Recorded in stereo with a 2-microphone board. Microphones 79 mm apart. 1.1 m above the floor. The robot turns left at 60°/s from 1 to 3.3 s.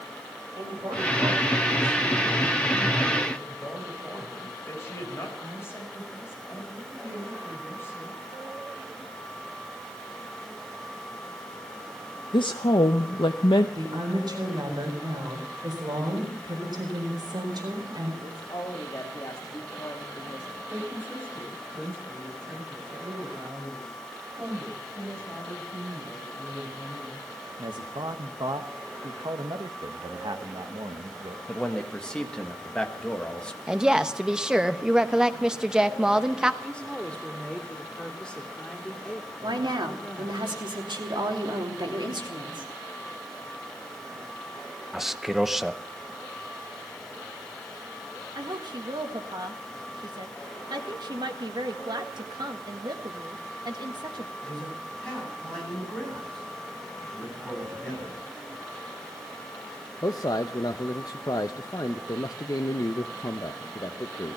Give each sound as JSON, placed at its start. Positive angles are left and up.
{"t": 0.6, "sound": "a man speaking", "azimuth_deg": -75, "distance_m": 5.5}
{"t": 5.4, "sound": "a woman speaking", "side_deg": 30, "distance_m": 5.0}
{"t": 12.3, "sound": "a woman speaking", "side_deg": 85, "distance_m": 0.6}
{"t": 13.8, "sound": "a woman speaking", "side_deg": -60, "distance_m": 4.0}
{"t": 18.2, "sound": "a woman speaking", "side_deg": 45, "distance_m": 1.6}
{"t": 20.7, "sound": "a woman speaking", "side_deg": -25, "distance_m": 5.5}
{"t": 27.6, "sound": "a man speaking", "side_deg": -75, "distance_m": 1.1}
{"t": 31.5, "sound": "a man speaking", "side_deg": 10, "distance_m": 1.6}
{"t": 33.7, "sound": "a woman speaking", "side_deg": -10, "distance_m": 1.0}
{"t": 36.6, "sound": "a woman speaking", "side_deg": 15, "distance_m": 2.5}
{"t": 39.4, "sound": "a woman speaking", "side_deg": -75, "distance_m": 3.0}
{"t": 44.9, "sound": "a man speaking", "side_deg": -5, "distance_m": 0.7}
{"t": 48.4, "sound": "a woman speaking", "side_deg": -65, "distance_m": 1.7}
{"t": 54.4, "sound": "a man speaking", "side_deg": 10, "distance_m": 10.0}
{"t": 60.0, "sound": "a man speaking", "side_deg": 50, "distance_m": 0.6}